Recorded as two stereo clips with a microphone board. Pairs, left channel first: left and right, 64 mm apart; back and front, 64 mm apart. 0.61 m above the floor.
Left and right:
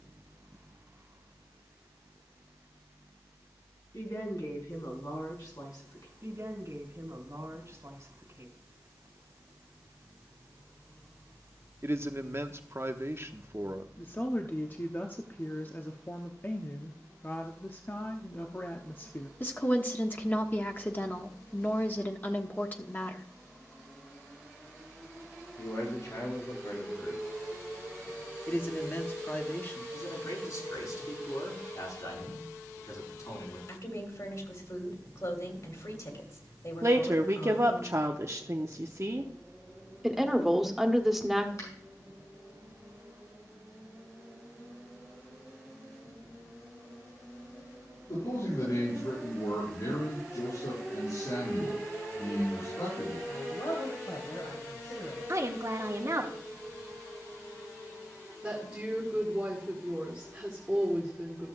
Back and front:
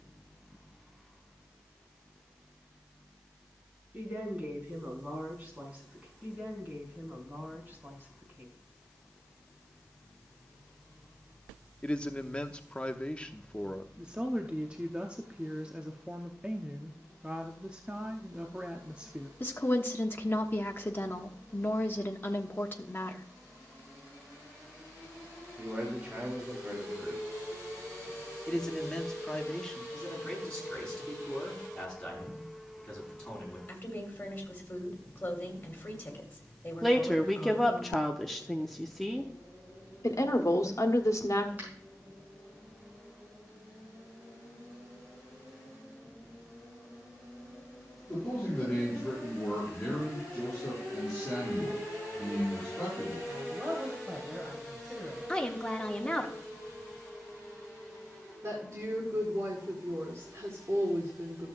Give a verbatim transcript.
He then gave him a large slice of the he then gave him a large slice of the cake. It is an immense privation for us. The solar deity thus appears as a form of Anu, god of the sky and upper atmosphere. This coincidence cannot be accidental, nor is it an unimportant matter. He wears a child of the bird. It is an immense privation. Is it a great disgrace to be poor? Asked Diamond, because of the tone in which. After being furnished with food, clothing, and free tickets, they were. Later, we give up childish things, you see. At intervals, under this nap. Supposing the names written were Mary, Joseph, and Samuel, meaning respectively. I am glad I am out. That dear good wife of yours has always been good.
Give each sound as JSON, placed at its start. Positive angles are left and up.
{"t": 3.9, "sound": "a woman speaking", "azimuth_deg": 65, "distance_m": 5.0}
{"t": 6.2, "sound": "a woman speaking", "azimuth_deg": -55, "distance_m": 2.5}
{"t": 11.8, "sound": "a man speaking", "azimuth_deg": -115, "distance_m": 0.8}
{"t": 14.0, "sound": "a woman speaking", "azimuth_deg": 60, "distance_m": 0.8}
{"t": 19.4, "sound": "a woman speaking", "azimuth_deg": 135, "distance_m": 1.1}
{"t": 25.6, "sound": "a man speaking", "azimuth_deg": 65, "distance_m": 2.5}
{"t": 28.5, "sound": "a man speaking", "azimuth_deg": 110, "distance_m": 1.4}
{"t": 29.9, "sound": "a man speaking", "azimuth_deg": 100, "distance_m": 5.0}
{"t": 33.7, "sound": "a woman speaking", "azimuth_deg": 120, "distance_m": 2.5}
{"t": 36.8, "sound": "a woman speaking", "azimuth_deg": -90, "distance_m": 0.8}
{"t": 40.0, "sound": "a woman speaking", "azimuth_deg": -175, "distance_m": 1.2}
{"t": 41.6, "sound": "a finger snap", "azimuth_deg": 60, "distance_m": 5.5}
{"t": 48.1, "sound": "a man speaking", "azimuth_deg": 95, "distance_m": 6.5}
{"t": 53.3, "sound": "a man speaking", "azimuth_deg": 70, "distance_m": 2.5}
{"t": 55.3, "sound": "a woman speaking", "azimuth_deg": -105, "distance_m": 1.2}
{"t": 58.4, "sound": "a woman speaking", "azimuth_deg": -20, "distance_m": 2.0}